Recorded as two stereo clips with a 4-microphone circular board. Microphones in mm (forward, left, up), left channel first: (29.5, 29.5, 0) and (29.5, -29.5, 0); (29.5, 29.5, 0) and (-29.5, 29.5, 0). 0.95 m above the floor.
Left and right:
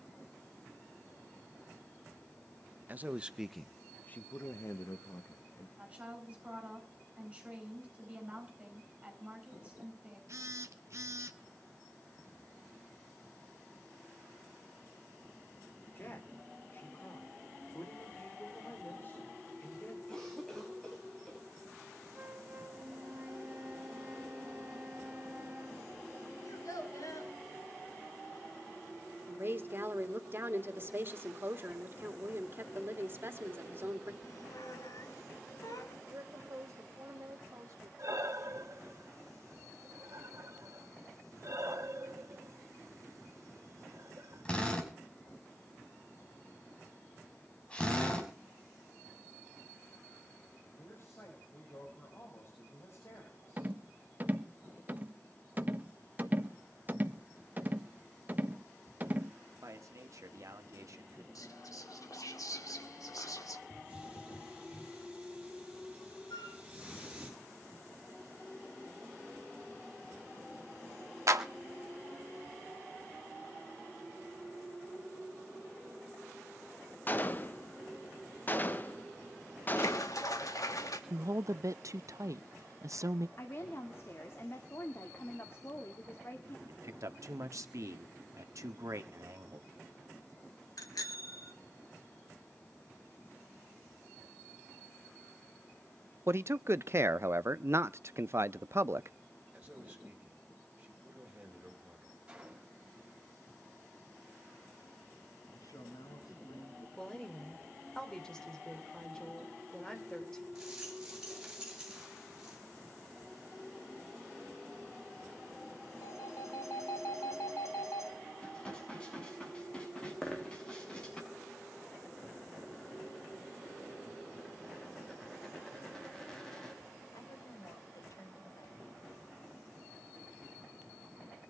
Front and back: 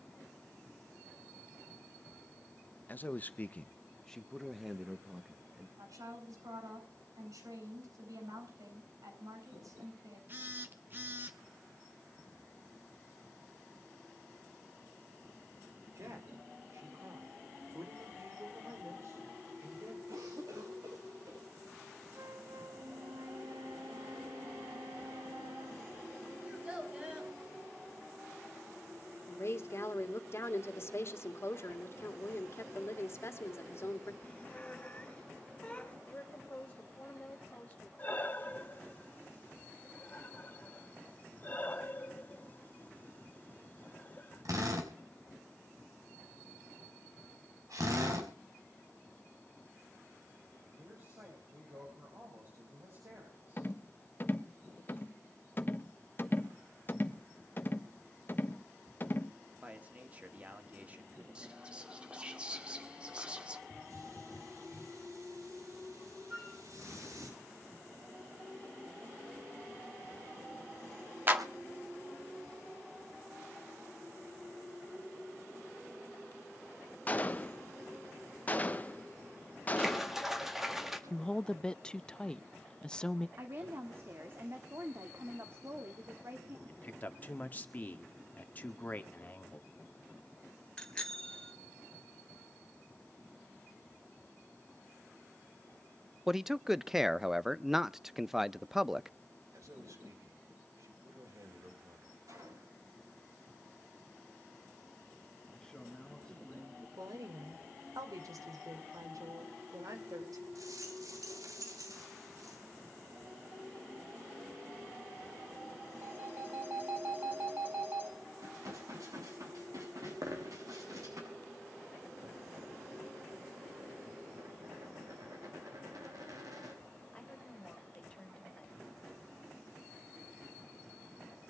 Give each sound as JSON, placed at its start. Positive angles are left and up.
{"t": 2.9, "sound": "a man speaking", "azimuth_deg": -40, "distance_m": 1.1}
{"t": 5.8, "sound": "a woman speaking", "azimuth_deg": -160, "distance_m": 8.5}
{"t": 10.3, "sound": "a phone buzzing", "azimuth_deg": -125, "distance_m": 1.4}
{"t": 15.9, "sound": "a man speaking", "azimuth_deg": 140, "distance_m": 3.0}
{"t": 20.1, "sound": "a cough", "azimuth_deg": 170, "distance_m": 6.5}
{"t": 22.1, "sound": "a flute", "azimuth_deg": -155, "distance_m": 4.5}
{"t": 26.4, "sound": "a child speaking", "azimuth_deg": 110, "distance_m": 7.0}
{"t": 29.3, "sound": "a woman speaking", "azimuth_deg": -40, "distance_m": 2.5}
{"t": 34.2, "sound": "a squeak", "azimuth_deg": 70, "distance_m": 3.5}
{"t": 36.1, "sound": "a woman speaking", "azimuth_deg": -55, "distance_m": 2.0}
{"t": 38.0, "sound": "breathing", "azimuth_deg": -60, "distance_m": 1.5}
{"t": 44.5, "sound": "a drill", "azimuth_deg": 160, "distance_m": 5.0}
{"t": 50.6, "sound": "a man speaking", "azimuth_deg": 135, "distance_m": 7.0}
{"t": 53.6, "sound": "a rattle", "azimuth_deg": -40, "distance_m": 1.3}
{"t": 59.6, "sound": "a man speaking", "azimuth_deg": -115, "distance_m": 2.5}
{"t": 61.4, "sound": "whispering", "azimuth_deg": 110, "distance_m": 2.0}
{"t": 63.7, "sound": "a hiss", "azimuth_deg": -165, "distance_m": 8.0}
{"t": 66.3, "sound": "a flute", "azimuth_deg": 95, "distance_m": 7.5}
{"t": 71.3, "sound": "a clap", "azimuth_deg": -125, "distance_m": 1.7}
{"t": 77.1, "sound": "a gunshot", "azimuth_deg": 50, "distance_m": 0.9}
{"t": 79.8, "sound": "a splash", "azimuth_deg": 95, "distance_m": 2.0}
{"t": 81.1, "sound": "a woman speaking", "azimuth_deg": -75, "distance_m": 0.7}
{"t": 83.4, "sound": "a woman speaking", "azimuth_deg": 135, "distance_m": 2.0}
{"t": 86.7, "sound": "a man speaking", "azimuth_deg": -60, "distance_m": 1.6}
{"t": 90.8, "sound": "a bicycle bell", "azimuth_deg": 75, "distance_m": 2.5}
{"t": 96.3, "sound": "a man speaking", "azimuth_deg": -100, "distance_m": 0.6}
{"t": 99.5, "sound": "a man speaking", "azimuth_deg": -160, "distance_m": 5.5}
{"t": 102.3, "sound": "a gunshot", "azimuth_deg": -165, "distance_m": 6.5}
{"t": 105.5, "sound": "a man speaking", "azimuth_deg": 80, "distance_m": 7.5}
{"t": 107.0, "sound": "a woman speaking", "azimuth_deg": 165, "distance_m": 3.5}
{"t": 110.5, "sound": "a rattle", "azimuth_deg": -170, "distance_m": 10.0}
{"t": 116.0, "sound": "a phone ringing", "azimuth_deg": 125, "distance_m": 2.5}
{"t": 118.4, "sound": "dishes clattering", "azimuth_deg": 160, "distance_m": 6.0}
{"t": 120.2, "sound": "a dropped coin", "azimuth_deg": 170, "distance_m": 3.5}
{"t": 127.1, "sound": "a woman speaking", "azimuth_deg": 75, "distance_m": 5.0}